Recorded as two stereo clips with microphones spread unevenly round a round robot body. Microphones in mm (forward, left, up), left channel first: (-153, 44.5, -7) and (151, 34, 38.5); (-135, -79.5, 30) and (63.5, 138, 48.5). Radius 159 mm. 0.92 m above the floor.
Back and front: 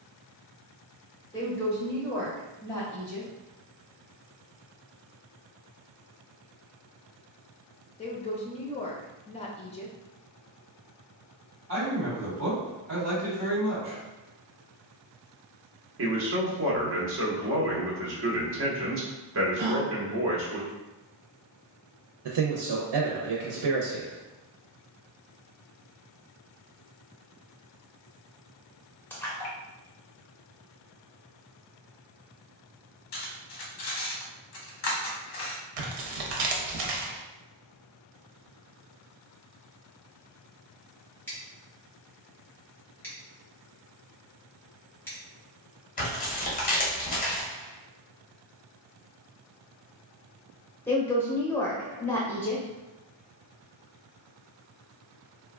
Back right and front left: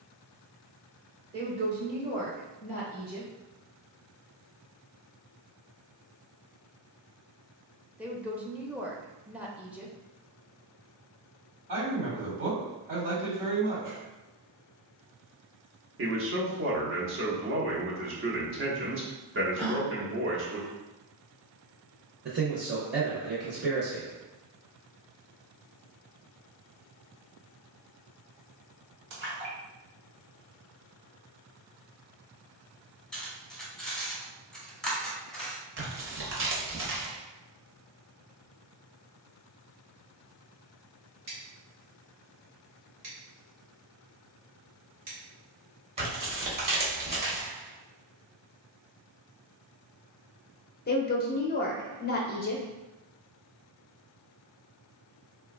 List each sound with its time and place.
1.3 s a woman speaking: 105° left, 1.7 m; by 3.3 s 100° left, 3 m
8.0 s a woman speaking: 135° left, 0.7 m
11.7 s a man speaking: 35° left, 1.5 m
16.0 s a man speaking: 30° left, 1.0 m
19.6 s a gasp: 55° right, 0.7 m
22.2 s a man speaking: 10° right, 0.7 m
29.1 s a splash: 90° left, 0.9 m
33.1 s cutlery clinking: 140° left, 1.0 m
35.8 s tearing paper: 5° right, 0.8 m
41.3 s scissors: 95° left, 1.7 m
46.0 s tearing paper: 110° left, 1.1 m
50.9 s a woman speaking: 115° right, 0.6 m